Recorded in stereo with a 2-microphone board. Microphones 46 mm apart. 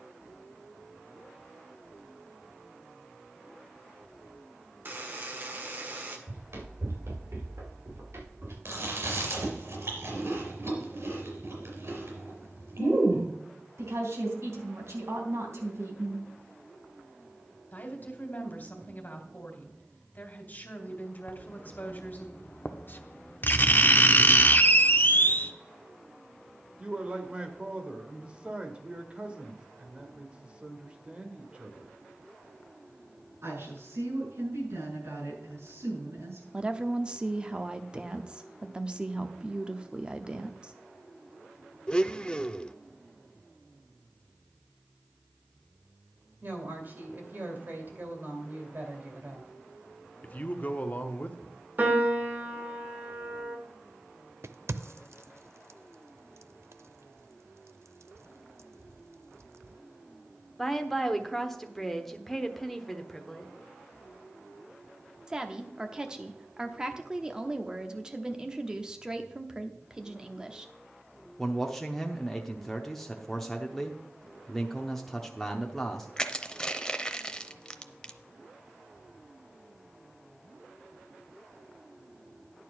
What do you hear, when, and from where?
4.8 s a buzzer: 50° right (ahead or behind), 1.6 m
6.3 s running footsteps: 70° right (ahead or behind), 4 m; by 8.6 s 80° right, 5 m
8.7 s chewing: 70° right (ahead or behind), 4 m
13.8 s a woman speaking: 80° right, 3.5 m
17.7 s a woman speaking: 35° left (ahead or behind), 2.5 m
21.3 s writing: 45° left (ahead or behind), 0.7 m
26.8 s a man speaking: 25° right (ahead or behind), 1.6 m
33.4 s a woman speaking: 80° right, 6 m
36.5 s a woman speaking: 20° right (ahead or behind), 0.8 m
41.9 s a blender: 20° left (ahead or behind), 0.5 m
46.4 s a woman speaking: 45° right (ahead or behind), 2.5 m
50.2 s a man speaking: 35° left (ahead or behind), 1.0 m
51.8 s a piano: 45° right (ahead or behind), 1.9 m
54.4 s a crack: 75° right (ahead or behind), 0.5 m
60.6 s a woman speaking: 5° left (ahead or behind), 1.0 m
65.3 s a woman speaking: 20° right (ahead or behind), 1.0 m
71.4 s a man speaking: 5° left (ahead or behind), 0.8 m
76.2 s crushing: 20° left (ahead or behind), 0.7 m